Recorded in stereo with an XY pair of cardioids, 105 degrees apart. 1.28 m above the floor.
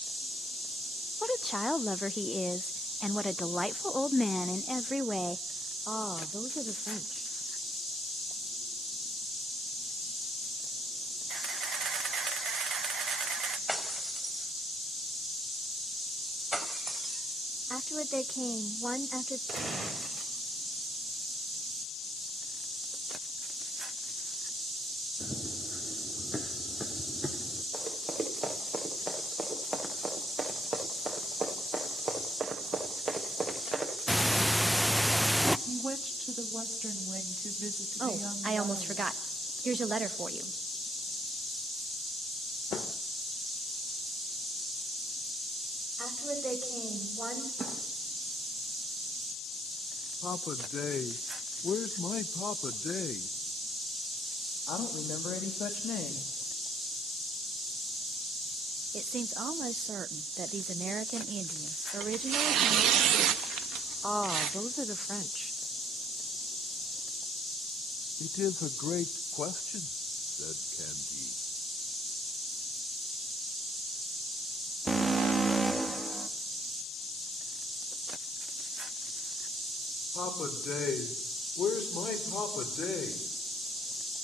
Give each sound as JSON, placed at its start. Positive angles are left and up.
{"t": 1.2, "sound": "a woman speaking", "azimuth_deg": 10, "distance_m": 0.5}
{"t": 5.9, "sound": "a woman speaking", "azimuth_deg": -5, "distance_m": 0.9}
{"t": 11.3, "sound": "a camera shutter", "azimuth_deg": -55, "distance_m": 1.2}
{"t": 13.7, "sound": "breaking glass", "azimuth_deg": -20, "distance_m": 4.5}
{"t": 17.7, "sound": "a woman speaking", "azimuth_deg": -10, "distance_m": 0.5}
{"t": 19.5, "sound": "a gunshot", "azimuth_deg": -40, "distance_m": 5.5}
{"t": 25.2, "sound": "running footsteps", "azimuth_deg": 5, "distance_m": 4.0}
{"t": 27.7, "sound": "running footsteps", "azimuth_deg": -30, "distance_m": 8.0}
{"t": 34.1, "sound": "breathing", "azimuth_deg": -5, "distance_m": 0.8}
{"t": 35.7, "sound": "a woman speaking", "azimuth_deg": -35, "distance_m": 2.5}
{"t": 38.0, "sound": "a woman speaking", "azimuth_deg": -45, "distance_m": 1.5}
{"t": 42.7, "sound": "a thud", "azimuth_deg": 50, "distance_m": 2.0}
{"t": 46.0, "sound": "a woman speaking", "azimuth_deg": -20, "distance_m": 7.5}
{"t": 47.6, "sound": "a thud", "azimuth_deg": -40, "distance_m": 7.0}
{"t": 50.2, "sound": "a man speaking", "azimuth_deg": 45, "distance_m": 0.7}
{"t": 54.7, "sound": "a man speaking", "azimuth_deg": 65, "distance_m": 3.0}
{"t": 58.9, "sound": "a woman speaking", "azimuth_deg": -50, "distance_m": 0.7}
{"t": 62.0, "sound": "tearing paper", "azimuth_deg": -65, "distance_m": 1.7}
{"t": 64.0, "sound": "a woman speaking", "azimuth_deg": -5, "distance_m": 0.7}
{"t": 68.2, "sound": "a man speaking", "azimuth_deg": 70, "distance_m": 0.7}
{"t": 74.9, "sound": "an alarm", "azimuth_deg": -30, "distance_m": 3.0}
{"t": 80.2, "sound": "a man speaking", "azimuth_deg": 55, "distance_m": 5.0}